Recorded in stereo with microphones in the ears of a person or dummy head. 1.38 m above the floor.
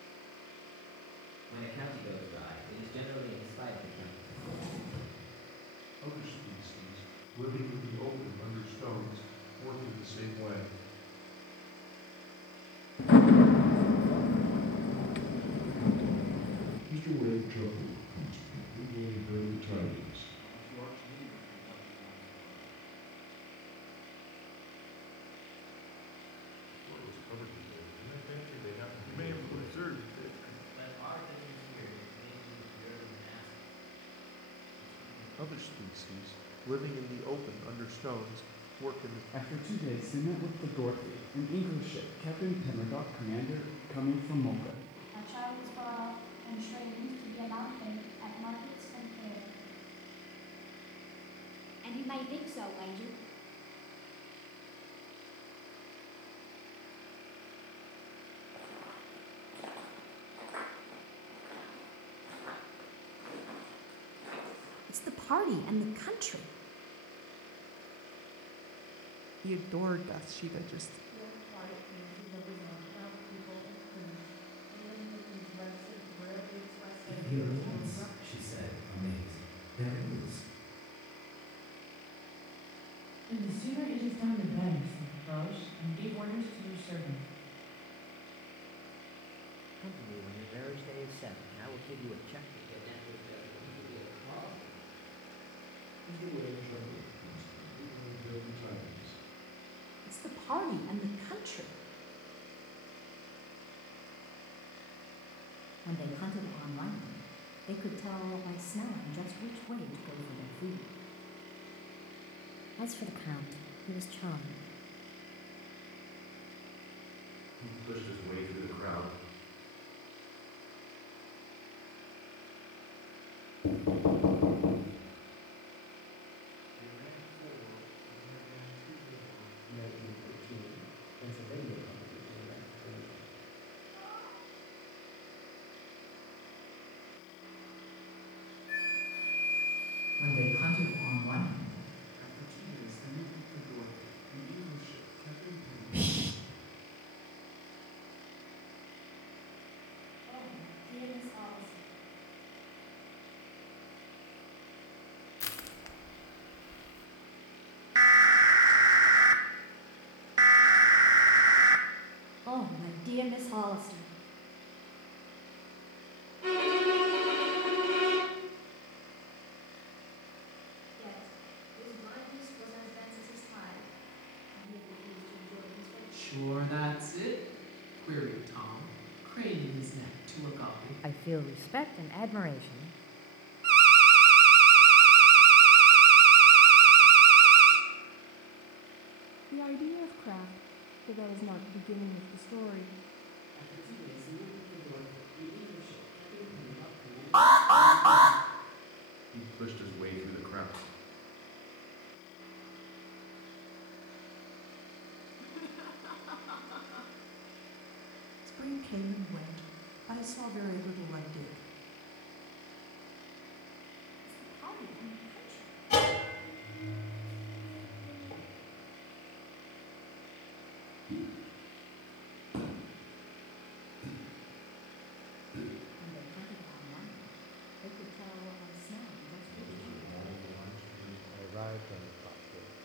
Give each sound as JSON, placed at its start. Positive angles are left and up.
{"t": 1.5, "sound": "a man speaking", "side_deg": -60, "distance_m": 3.0}
{"t": 4.2, "sound": "a drawer", "side_deg": 10, "distance_m": 6.5}
{"t": 6.0, "sound": "a man speaking", "side_deg": -10, "distance_m": 5.5}
{"t": 13.0, "sound": "a door slam", "side_deg": 50, "distance_m": 0.8}
{"t": 16.9, "sound": "a man speaking", "side_deg": -40, "distance_m": 4.5}
{"t": 20.4, "sound": "a man speaking", "side_deg": 20, "distance_m": 2.5}
{"t": 26.7, "sound": "a man speaking", "side_deg": 65, "distance_m": 1.8}
{"t": 29.1, "sound": "a man speaking", "side_deg": 80, "distance_m": 1.5}
{"t": 30.8, "sound": "a man speaking", "side_deg": -50, "distance_m": 6.0}
{"t": 35.4, "sound": "a man speaking", "side_deg": -20, "distance_m": 1.0}
{"t": 39.3, "sound": "a man speaking", "side_deg": 10, "distance_m": 1.3}
{"t": 45.1, "sound": "a woman speaking", "side_deg": -20, "distance_m": 7.0}
{"t": 51.8, "sound": "a woman speaking", "side_deg": -5, "distance_m": 2.5}
{"t": 58.5, "sound": "footsteps", "side_deg": -10, "distance_m": 1.5}
{"t": 64.9, "sound": "a woman speaking", "side_deg": -60, "distance_m": 0.6}
{"t": 69.4, "sound": "a woman speaking", "side_deg": -65, "distance_m": 0.6}
{"t": 71.1, "sound": "a woman speaking", "side_deg": 10, "distance_m": 5.5}
{"t": 77.1, "sound": "a man speaking", "side_deg": -35, "distance_m": 4.5}
{"t": 83.3, "sound": "a woman speaking", "side_deg": -5, "distance_m": 6.5}
{"t": 89.8, "sound": "a man speaking", "side_deg": -10, "distance_m": 1.2}
{"t": 92.5, "sound": "a man speaking", "side_deg": -20, "distance_m": 5.5}
{"t": 96.1, "sound": "a man speaking", "side_deg": -60, "distance_m": 4.5}
{"t": 100.1, "sound": "a woman speaking", "side_deg": -15, "distance_m": 1.3}
{"t": 105.8, "sound": "a woman speaking", "side_deg": 25, "distance_m": 1.7}
{"t": 112.8, "sound": "a woman speaking", "side_deg": 35, "distance_m": 0.9}
{"t": 117.6, "sound": "a man speaking", "side_deg": -60, "distance_m": 5.5}
{"t": 123.6, "sound": "knocking", "side_deg": 75, "distance_m": 0.8}
{"t": 126.8, "sound": "a man speaking", "side_deg": -80, "distance_m": 4.0}
{"t": 129.7, "sound": "a man speaking", "side_deg": 25, "distance_m": 3.0}
{"t": 133.9, "sound": "a cat meowing", "side_deg": -45, "distance_m": 1.5}
{"t": 138.7, "sound": "a flute", "side_deg": 55, "distance_m": 2.0}
{"t": 140.2, "sound": "a woman speaking", "side_deg": -55, "distance_m": 5.0}
{"t": 142.2, "sound": "a man speaking", "side_deg": -75, "distance_m": 5.0}
{"t": 145.9, "sound": "breathing", "side_deg": -10, "distance_m": 0.8}
{"t": 150.3, "sound": "a woman speaking", "side_deg": -15, "distance_m": 6.5}
{"t": 155.4, "sound": "crushing", "side_deg": 15, "distance_m": 0.6}
{"t": 157.9, "sound": "an alarm", "side_deg": -20, "distance_m": 0.8}
{"t": 162.5, "sound": "a woman speaking", "side_deg": -15, "distance_m": 1.4}
{"t": 166.4, "sound": "a violin", "side_deg": -30, "distance_m": 4.5}
{"t": 171.0, "sound": "a woman speaking", "side_deg": -25, "distance_m": 4.5}
{"t": 176.1, "sound": "a woman speaking", "side_deg": -75, "distance_m": 3.0}
{"t": 181.0, "sound": "a man speaking", "side_deg": 10, "distance_m": 0.6}
{"t": 183.6, "sound": "an alarm", "side_deg": -55, "distance_m": 0.7}
{"t": 189.5, "sound": "a woman speaking", "side_deg": 70, "distance_m": 0.5}
{"t": 193.6, "sound": "a man speaking", "side_deg": -30, "distance_m": 3.0}
{"t": 197.3, "sound": "an alarm", "side_deg": -15, "distance_m": 1.0}
{"t": 199.3, "sound": "a man speaking", "side_deg": -65, "distance_m": 2.0}
{"t": 200.7, "sound": "a snare drum", "side_deg": 25, "distance_m": 3.0}
{"t": 205.4, "sound": "laughter", "side_deg": 50, "distance_m": 1.1}
{"t": 208.5, "sound": "a woman speaking", "side_deg": -70, "distance_m": 1.8}
{"t": 214.2, "sound": "a woman speaking", "side_deg": 10, "distance_m": 2.5}
{"t": 215.9, "sound": "a bell", "side_deg": 30, "distance_m": 2.5}
{"t": 221.1, "sound": "a pop", "side_deg": -40, "distance_m": 4.0}
{"t": 226.0, "sound": "a woman speaking", "side_deg": 15, "distance_m": 1.9}
{"t": 229.5, "sound": "a man speaking", "side_deg": -80, "distance_m": 4.0}
{"t": 231.3, "sound": "a man speaking", "side_deg": -25, "distance_m": 0.5}